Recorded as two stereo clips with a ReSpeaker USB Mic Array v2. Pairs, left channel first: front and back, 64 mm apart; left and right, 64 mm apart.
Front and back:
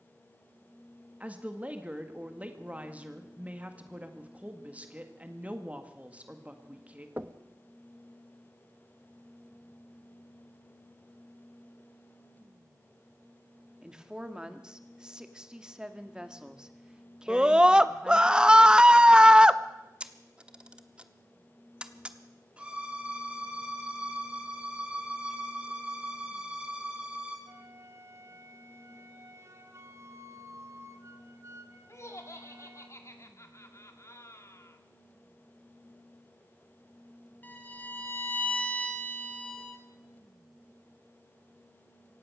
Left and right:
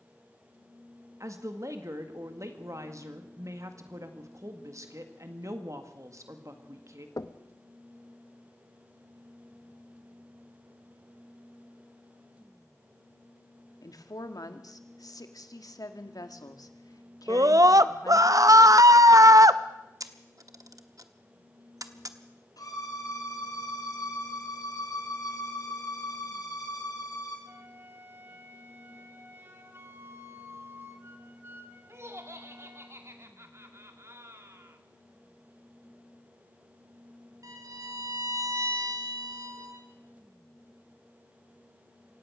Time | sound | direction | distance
1.2 | a woman speaking | 115° right | 1.9 m
7.2 | knocking | 120° left | 0.8 m
13.8 | a woman speaking | 100° left | 1.7 m
17.3 | a scream | 105° right | 0.8 m
20.0 | a camera shutter | 110° right | 1.0 m
22.6 | a violin | 105° left | 4 m
27.5 | a flute | 140° right | 1.5 m
31.9 | laughter | 45° right | 2 m
37.4 | a violin | 65° right | 4.5 m